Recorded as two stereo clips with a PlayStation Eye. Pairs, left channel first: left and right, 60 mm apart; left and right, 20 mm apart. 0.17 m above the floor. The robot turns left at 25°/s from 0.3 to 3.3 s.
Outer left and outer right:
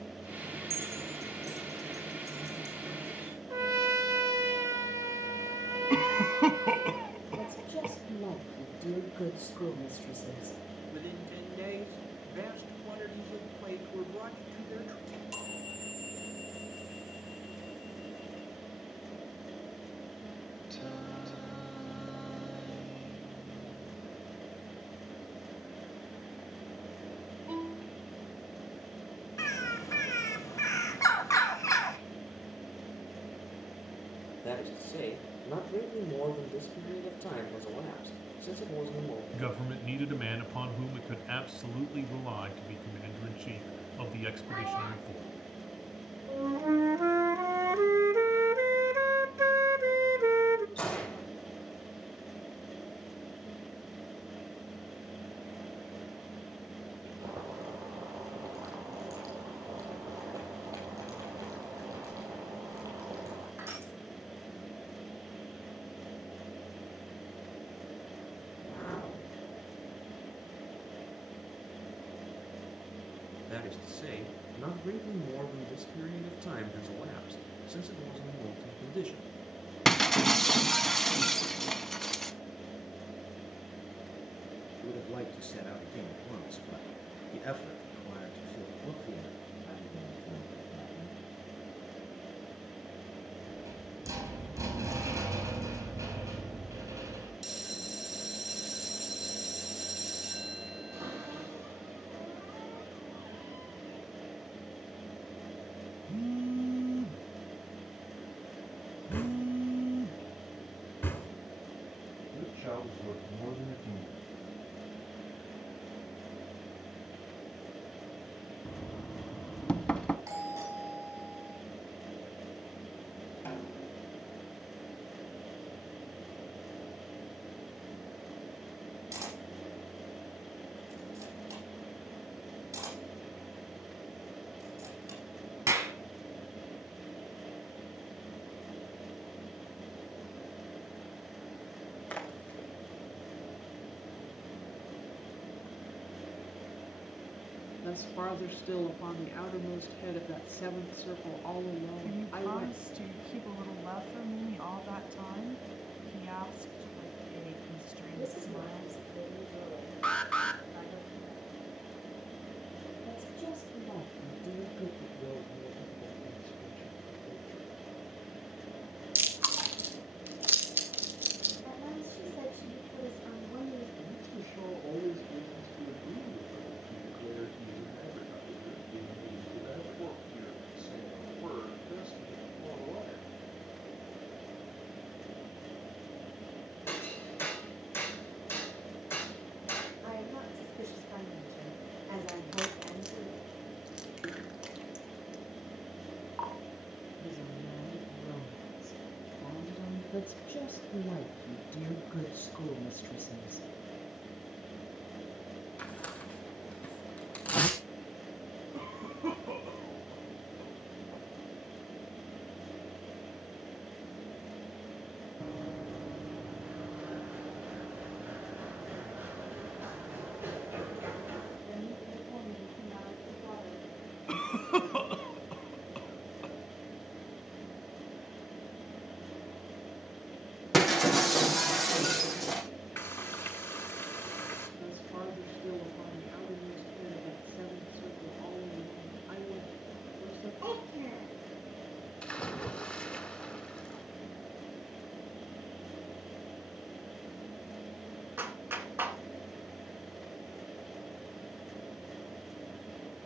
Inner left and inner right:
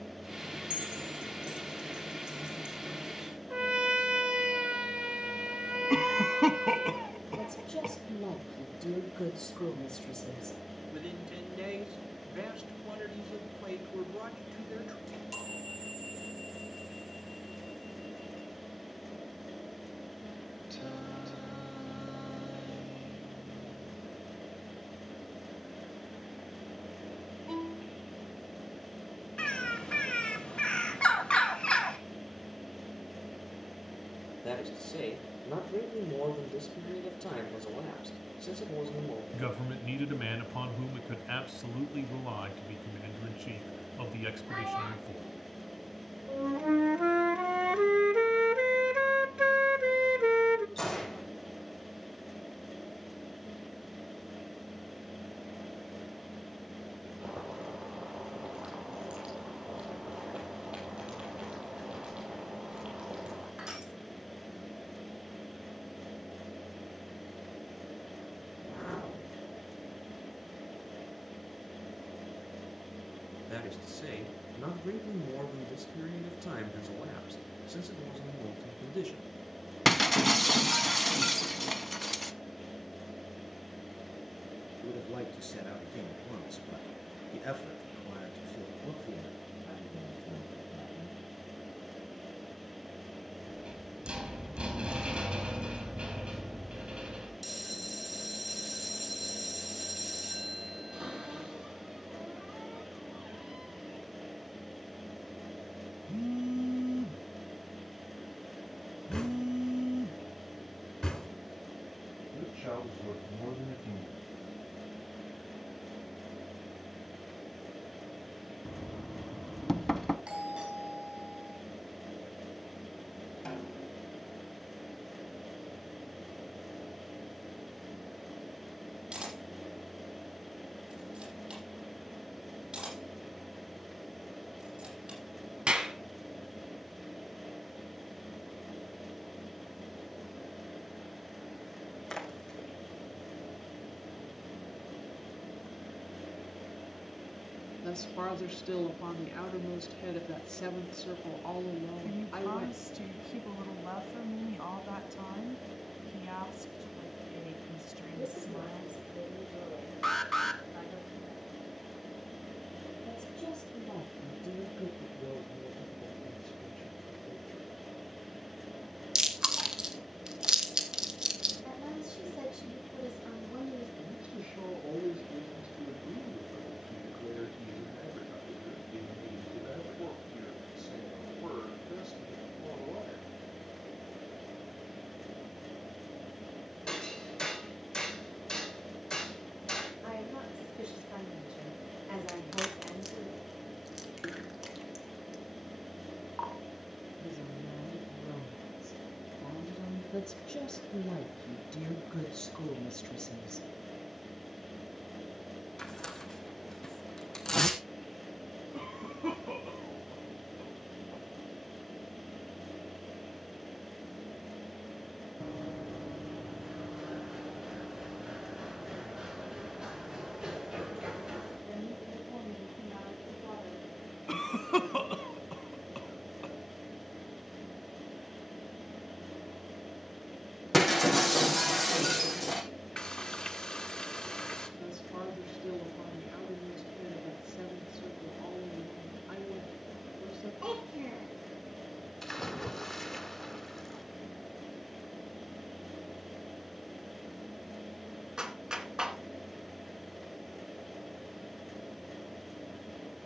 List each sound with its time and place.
0.7 s keys jangling: 65° right (ahead or behind), 4.5 m; by 3.3 s 50° right (ahead or behind), 4.5 m
3.5 s a trumpet: 70° right (ahead or behind), 1.3 m
5.9 s a cough: 15° right (ahead or behind), 1.2 m
7.3 s a woman speaking: 35° left (ahead or behind), 5 m
10.9 s a man speaking: 45° right (ahead or behind), 2 m
15.1 s a chime: 10° right (ahead or behind), 5 m
20.7 s singing: 10° left (ahead or behind), 1.2 m
27.5 s a violin: 35° right (ahead or behind), 1.1 m
29.4 s a bird: 80° left, 1.5 m
34.4 s a man speaking: 40° left (ahead or behind), 5 m
39.3 s a man speaking: 15° right (ahead or behind), 1.3 m
44.5 s a child speaking: 65° right (ahead or behind), 6.5 m
46.3 s a flute: 65° right (ahead or behind), 0.5 m
50.8 s a gunshot: 20° left (ahead or behind), 6 m
57.2 s boiling: 80° right, 5 m
63.6 s crushing: 50° right (ahead or behind), 4.5 m
68.5 s a whoosh: 35° left (ahead or behind), 2.5 m
73.5 s a man speaking: 15° right (ahead or behind), 2.5 m
79.8 s breaking glass: 5° left (ahead or behind), 0.6 m
84.8 s a man speaking: 20° left (ahead or behind), 2.5 m
88.8 s a man speaking: 20° left (ahead or behind), 5 m
93.4 s a rattle: 75° right (ahead or behind), 3.5 m
97.4 s a bell: 5° right (ahead or behind), 1.1 m
100.9 s a cupboard door: 60° right (ahead or behind), 7.5 m
106.1 s a phone buzzing: 40° right (ahead or behind), 1.0 m
109.1 s knocking: 45° left (ahead or behind), 1.5 m
112.2 s a man speaking: 40° right (ahead or behind), 9 m
118.7 s knocking: 20° left (ahead or behind), 0.9 m
120.3 s a doorbell: 65° right (ahead or behind), 4 m
123.5 s a snare drum: 40° left (ahead or behind), 3 m
129.1 s a camera shutter: 70° right (ahead or behind), 7 m
135.7 s a clap: 65° right (ahead or behind), 2.5 m
142.1 s a splash: 25° left (ahead or behind), 2.5 m
147.8 s a woman speaking: 40° left (ahead or behind), 2 m
152.0 s a woman speaking: 25° right (ahead or behind), 1.1 m
158.2 s a woman speaking: 80° right, 8 m
160.0 s an alarm: 20° left (ahead or behind), 1.7 m
163.1 s a woman speaking: 25° left (ahead or behind), 3.5 m
165.0 s a man speaking: 30° left (ahead or behind), 4.5 m
169.2 s chewing: 40° right (ahead or behind), 1.4 m
171.6 s a woman speaking: 45° right (ahead or behind), 7.5 m
174.0 s a man speaking: 80° right, 8 m
180.0 s a man speaking: 20° right (ahead or behind), 6 m
186.9 s hammering: 45° left (ahead or behind), 4.5 m
190.0 s a woman speaking: 65° right (ahead or behind), 7 m
192.3 s a crack: 15° right (ahead or behind), 1.9 m
197.2 s a woman speaking: 5° left (ahead or behind), 5 m
200.1 s a woman speaking: 40° left (ahead or behind), 2.5 m
205.8 s tearing paper: 25° left (ahead or behind), 2 m
208.7 s a cough: 60° right (ahead or behind), 8.5 m
215.4 s running footsteps: 5° right (ahead or behind), 2 m; by 221.6 s 45° right (ahead or behind), 7.5 m
221.7 s a woman speaking: 35° right (ahead or behind), 6 m
224.3 s a cough: 15° left (ahead or behind), 1.2 m
230.7 s breaking glass: 5° left (ahead or behind), 5 m
233.0 s frying: 50° left (ahead or behind), 2 m
234.8 s a woman speaking: 40° right (ahead or behind), 1.7 m
240.6 s a child speaking: 55° right (ahead or behind), 2.5 m
242.2 s a splash: 20° left (ahead or behind), 1.0 m
248.4 s a clap: 45° right (ahead or behind), 2 m